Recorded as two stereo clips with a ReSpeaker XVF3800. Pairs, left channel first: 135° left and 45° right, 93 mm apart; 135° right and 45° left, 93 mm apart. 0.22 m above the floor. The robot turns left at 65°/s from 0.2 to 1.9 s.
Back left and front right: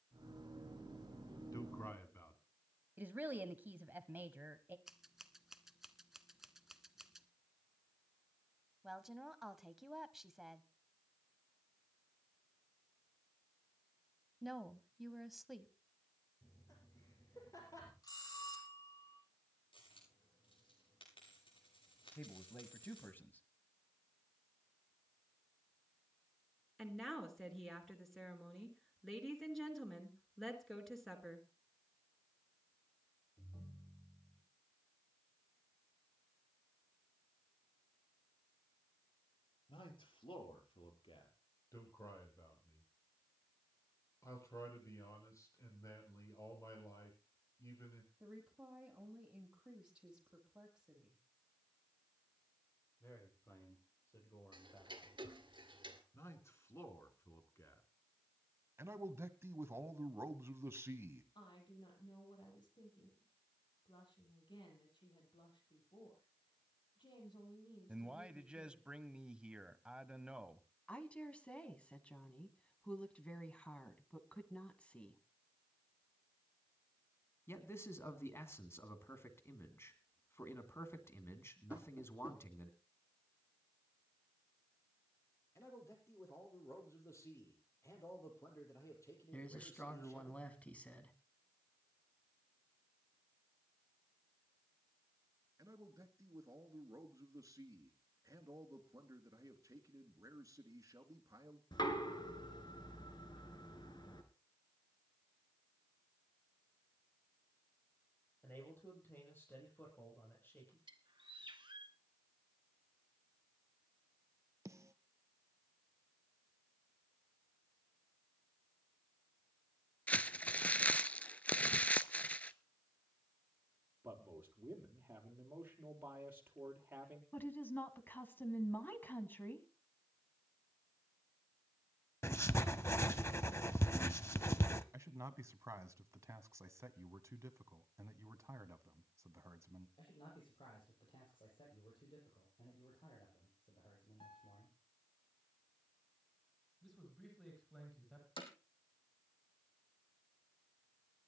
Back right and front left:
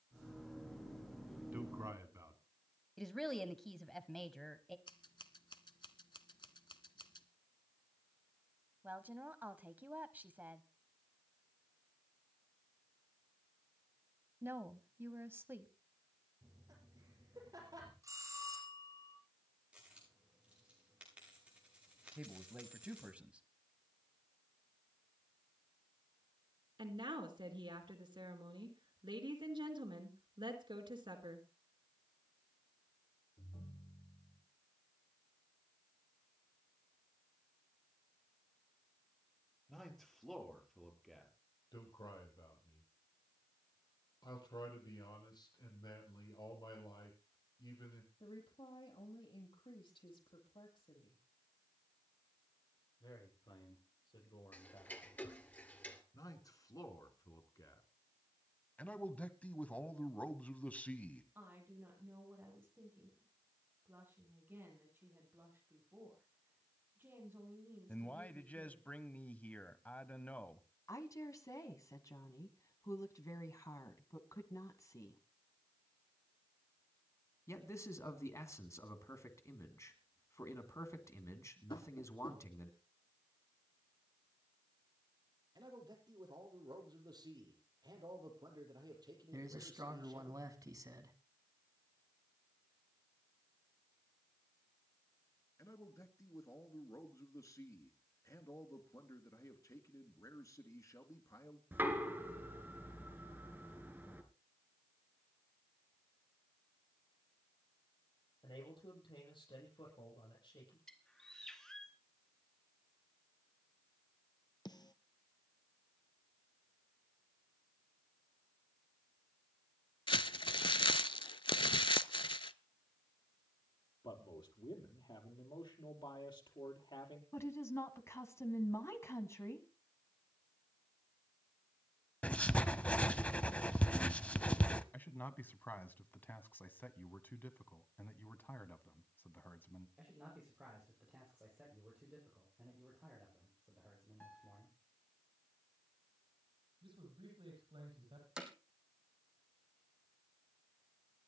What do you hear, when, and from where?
1.5 s a man speaking: 105° left, 2.5 m; by 2.4 s 80° left, 2.5 m
3.0 s a woman speaking: 55° right, 1.0 m
4.9 s scissors: 130° right, 1.1 m
8.8 s a woman speaking: 35° left, 1.0 m
14.4 s a woman speaking: 45° left, 1.1 m
16.4 s laughter: 90° left, 5 m
18.0 s a bell: 95° left, 5 m
19.7 s a dropped coin: 120° left, 9.5 m
22.1 s a man speaking: 100° left, 1.3 m
26.8 s a woman speaking: 50° left, 3.5 m
33.4 s a ringtone: 160° right, 6.5 m
39.7 s a man speaking: 135° left, 4 m
41.7 s a man speaking: 170° right, 7 m
48.2 s a woman speaking: 125° right, 8.5 m
53.0 s a man speaking: 165° right, 6.5 m
54.5 s ticking: 65° right, 2 m
56.1 s a man speaking: 175° right, 3 m
58.8 s a man speaking: 75° right, 1.3 m
61.4 s a woman speaking: 110° left, 8 m
67.9 s a man speaking: 105° right, 1.0 m
70.9 s a woman speaking: 155° right, 1.5 m
77.5 s a man speaking: 175° right, 2 m
81.7 s tapping: 115° right, 6.5 m
85.5 s a man speaking: 80° left, 5.5 m
89.3 s a man speaking: 65° left, 1.9 m
95.6 s a man speaking: 90° right, 2.5 m
101.7 s knocking: 110° left, 2 m
108.4 s a man speaking: 160° right, 7.5 m
110.9 s a bird: 55° right, 1.8 m
114.7 s a snare drum: 100° right, 1.0 m
120.1 s crumpling: 150° right, 0.5 m
124.0 s a man speaking: 110° right, 5 m
127.3 s a woman speaking: 170° right, 1.7 m
132.2 s writing: 160° left, 0.6 m
134.9 s a man speaking: 80° right, 1.3 m
140.0 s a man speaking: 120° left, 6.5 m
144.2 s a guitar: 155° left, 5.5 m
146.8 s a man speaking: 55° left, 10 m
148.4 s hammering: 125° left, 4 m